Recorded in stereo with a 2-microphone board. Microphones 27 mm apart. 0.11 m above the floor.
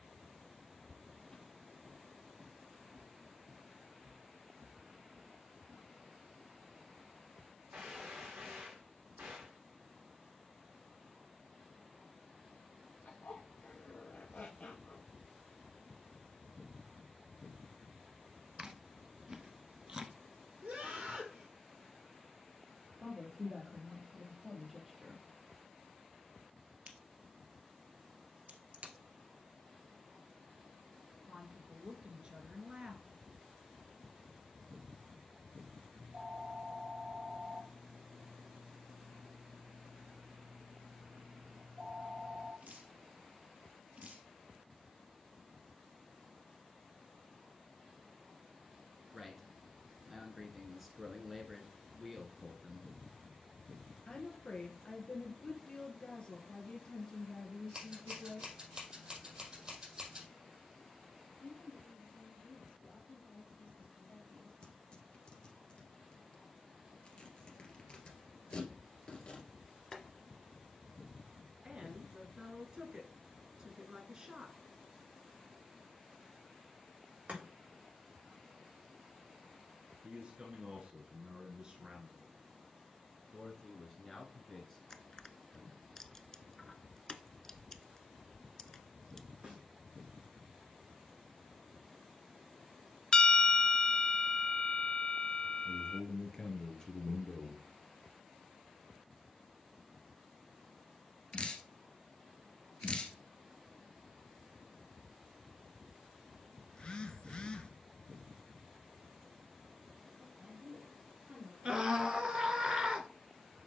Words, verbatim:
Do that thing. It's a funny gesture. A lot of people looked at each other and laughed. Right. Ion breathing was growing labored. Wheel pulled them. I'm afraid I've been a good deal dazzled by the attention Dad received of late. Human beings are ingenious. We often find species whose ideas... And the fellow took it. Took it like a shot. He is coming also to marry Miss Randall. Dorothy was now convinced. I was holding a candle to the window. What can I do? I'm not... Ah!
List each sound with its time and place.
0.8 s footsteps: 35° left (ahead or behind), 1.1 m; by 7.5 s 90° right, 3 m
7.7 s a gunshot: 75° right (ahead or behind), 3.5 m
13.1 s a zipper: 70° left (ahead or behind), 2.5 m
18.6 s chewing: 25° right (ahead or behind), 0.5 m
20.6 s a scream: 65° right (ahead or behind), 4.5 m
23.0 s a woman speaking: 10° right (ahead or behind), 3 m
26.9 s a crack: 55° right (ahead or behind), 1.5 m
31.2 s a woman speaking: 35° right (ahead or behind), 1.6 m
36.0 s a phone ringing: 35° right (ahead or behind), 1.0 m
42.6 s dripping: 60° right (ahead or behind), 3 m
49.1 s a man speaking: 5° right (ahead or behind), 1.4 m
54.1 s a woman speaking: 35° left (ahead or behind), 2 m
57.7 s scissors: 30° right (ahead or behind), 5 m
61.4 s a woman speaking: 55° left (ahead or behind), 3 m
64.6 s tearing paper: 45° left (ahead or behind), 2 m
69.9 s boiling: 30° left (ahead or behind), 1.6 m
71.6 s a woman speaking: 30° right (ahead or behind), 1.3 m
77.3 s chopping: 75° right (ahead or behind), 4 m
80.0 s a man speaking: 35° right (ahead or behind), 1.6 m
83.3 s a man speaking: 15° left (ahead or behind), 1.4 m
84.9 s crushing: 25° left (ahead or behind), 0.6 m
89.4 s a snare drum: 50° right (ahead or behind), 2.5 m
93.1 s a bell: 35° left (ahead or behind), 0.5 m
95.7 s a man speaking: 25° left (ahead or behind), 1.8 m
101.3 s dripping: 40° left (ahead or behind), 1.4 m
106.7 s a phone buzzing: 40° left (ahead or behind), 0.7 m
110.2 s a woman speaking: 50° right (ahead or behind), 2 m
111.7 s a scream: 30° right (ahead or behind), 1.4 m